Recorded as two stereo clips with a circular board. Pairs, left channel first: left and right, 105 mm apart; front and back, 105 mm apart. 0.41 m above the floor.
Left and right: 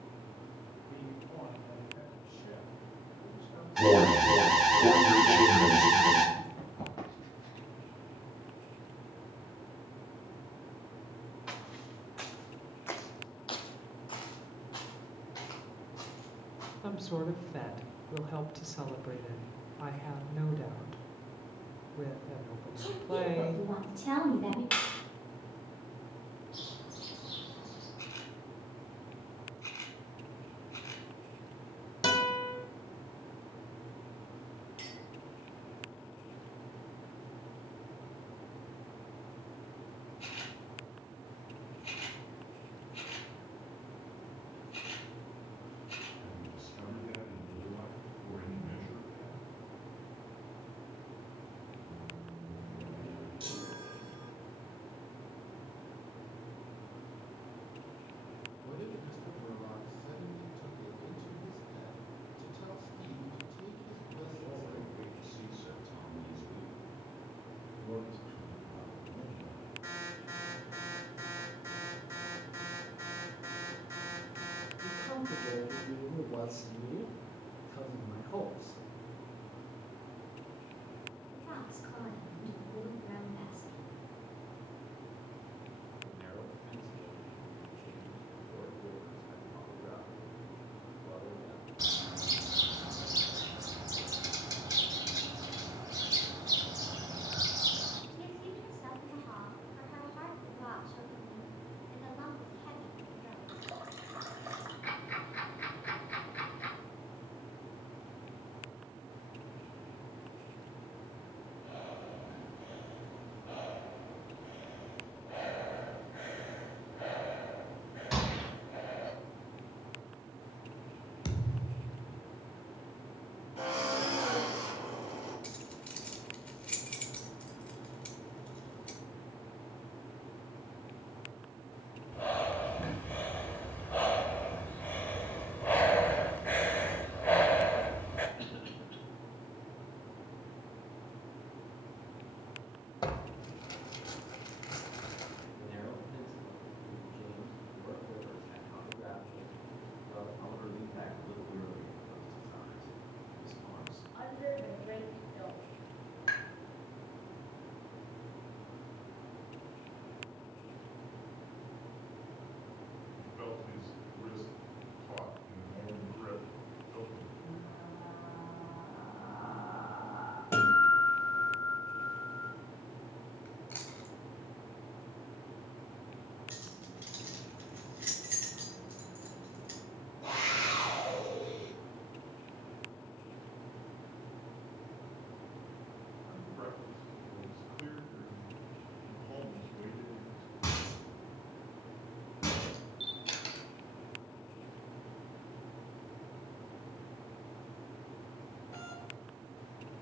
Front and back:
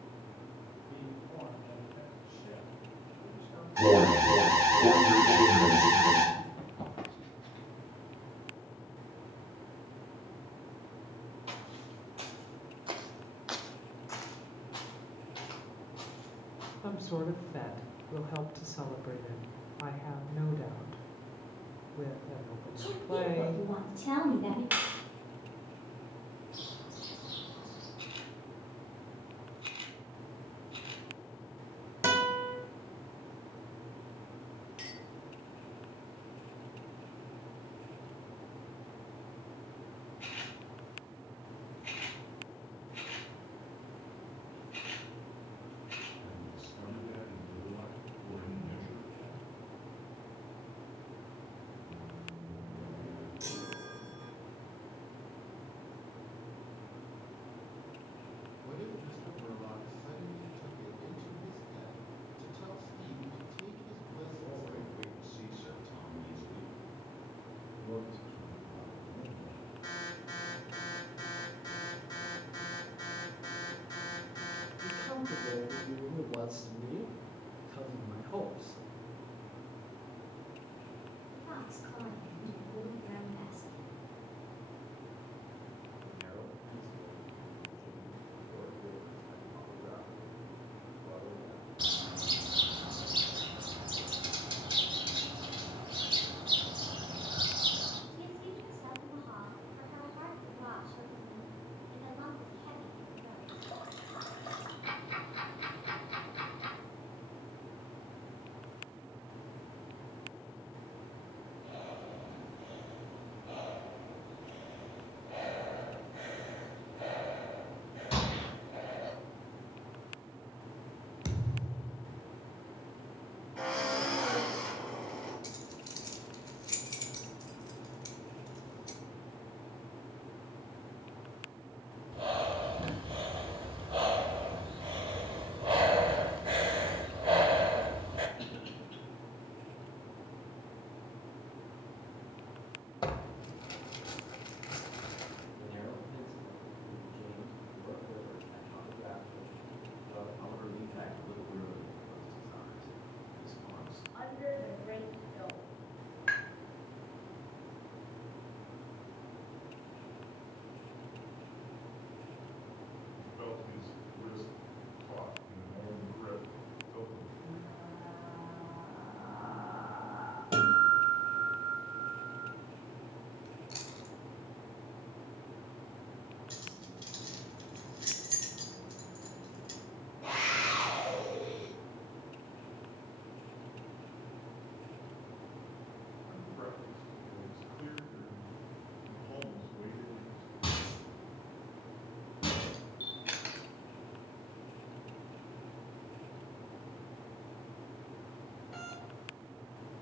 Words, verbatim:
Some sort of fete will help to celebrate it, I have no doubt. With an open display. What you want to tell me that we... Wants me because of my hopes. The fox caught him into a little brown basket. The narrow peninsula between James and York rivers had topographically features well adapted. She is feeding herself in the hall, but had a hard rock choking the milk, and the lump was heavy in her throat. The narrow peninsula between James and York rivers had topographical features well. Oliver leaned back a little wearily and closed his eyes. His arms under the great dome. He felt his wrist caught in an iron grip, felt the and breakfast table was clear curtained, and Holmes waited in his place.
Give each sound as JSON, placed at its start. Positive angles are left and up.
{"t": 0.9, "sound": "a man speaking", "azimuth_deg": 35, "distance_m": 3.5}
{"t": 3.8, "sound": "an alarm", "azimuth_deg": -175, "distance_m": 1.2}
{"t": 6.4, "sound": "running footsteps", "azimuth_deg": 30, "distance_m": 3.5}
{"t": 11.5, "sound": "footsteps", "azimuth_deg": -175, "distance_m": 2.0}
{"t": 16.8, "sound": "a woman speaking", "azimuth_deg": -5, "distance_m": 0.8}
{"t": 22.8, "sound": "a woman speaking", "azimuth_deg": 0, "distance_m": 2.0}
{"t": 24.7, "sound": "a clap", "azimuth_deg": 145, "distance_m": 0.6}
{"t": 26.5, "sound": "a bird", "azimuth_deg": 55, "distance_m": 4.0}
{"t": 28.0, "sound": "a camera shutter", "azimuth_deg": 145, "distance_m": 0.9}
{"t": 32.0, "sound": "a guitar", "azimuth_deg": 120, "distance_m": 1.1}
{"t": 34.8, "sound": "a clink", "azimuth_deg": 100, "distance_m": 2.0}
{"t": 40.2, "sound": "a camera shutter", "azimuth_deg": 70, "distance_m": 3.0}
{"t": 46.2, "sound": "a man speaking", "azimuth_deg": 5, "distance_m": 3.5}
{"t": 51.9, "sound": "a microwave", "azimuth_deg": -140, "distance_m": 0.7}
{"t": 53.4, "sound": "a chime", "azimuth_deg": -120, "distance_m": 0.9}
{"t": 58.6, "sound": "a man speaking", "azimuth_deg": 75, "distance_m": 2.5}
{"t": 64.4, "sound": "a man speaking", "azimuth_deg": -70, "distance_m": 1.3}
{"t": 67.7, "sound": "a man speaking", "azimuth_deg": -5, "distance_m": 3.0}
{"t": 69.8, "sound": "an alarm", "azimuth_deg": -35, "distance_m": 3.0}
{"t": 74.8, "sound": "a man speaking", "azimuth_deg": 115, "distance_m": 0.9}
{"t": 81.3, "sound": "a woman speaking", "azimuth_deg": 30, "distance_m": 1.5}
{"t": 86.0, "sound": "a man speaking", "azimuth_deg": -170, "distance_m": 1.5}
{"t": 91.8, "sound": "a bird", "azimuth_deg": -145, "distance_m": 0.8}
{"t": 98.1, "sound": "a woman speaking", "azimuth_deg": 170, "distance_m": 3.0}
{"t": 103.5, "sound": "a running tap", "azimuth_deg": -35, "distance_m": 1.1}
{"t": 104.8, "sound": "ticking", "azimuth_deg": 15, "distance_m": 1.8}
{"t": 111.5, "sound": "breathing", "azimuth_deg": 15, "distance_m": 4.0}
{"t": 118.1, "sound": "a gunshot", "azimuth_deg": -5, "distance_m": 3.0}
{"t": 121.2, "sound": "a thud", "azimuth_deg": 130, "distance_m": 0.6}
{"t": 123.6, "sound": "a drill", "azimuth_deg": 80, "distance_m": 3.0}
{"t": 125.4, "sound": "keys jangling", "azimuth_deg": 20, "distance_m": 0.8}
{"t": 132.1, "sound": "breathing", "azimuth_deg": 160, "distance_m": 0.7}
{"t": 138.4, "sound": "a cough", "azimuth_deg": 15, "distance_m": 4.0}
{"t": 143.0, "sound": "tearing paper", "azimuth_deg": 45, "distance_m": 0.6}
{"t": 145.6, "sound": "a man speaking", "azimuth_deg": -5, "distance_m": 4.0}
{"t": 150.4, "sound": "a man speaking", "azimuth_deg": 45, "distance_m": 4.0}
{"t": 154.1, "sound": "a woman speaking", "azimuth_deg": 65, "distance_m": 3.5}
{"t": 156.3, "sound": "tapping", "azimuth_deg": 70, "distance_m": 1.1}
{"t": 163.2, "sound": "a man speaking", "azimuth_deg": -5, "distance_m": 3.5}
{"t": 167.4, "sound": "frying", "azimuth_deg": 115, "distance_m": 1.7}
{"t": 170.5, "sound": "a guitar", "azimuth_deg": 155, "distance_m": 0.9}
{"t": 173.4, "sound": "chewing", "azimuth_deg": 20, "distance_m": 1.0}
{"t": 176.5, "sound": "keys jangling", "azimuth_deg": -160, "distance_m": 1.4}
{"t": 180.2, "sound": "a scream", "azimuth_deg": 70, "distance_m": 1.6}
{"t": 186.3, "sound": "a man speaking", "azimuth_deg": -20, "distance_m": 2.5}
{"t": 190.6, "sound": "a rattle", "azimuth_deg": 30, "distance_m": 1.5}
{"t": 193.0, "sound": "a camera shutter", "azimuth_deg": 110, "distance_m": 1.1}
{"t": 198.7, "sound": "a doorbell", "azimuth_deg": 95, "distance_m": 1.3}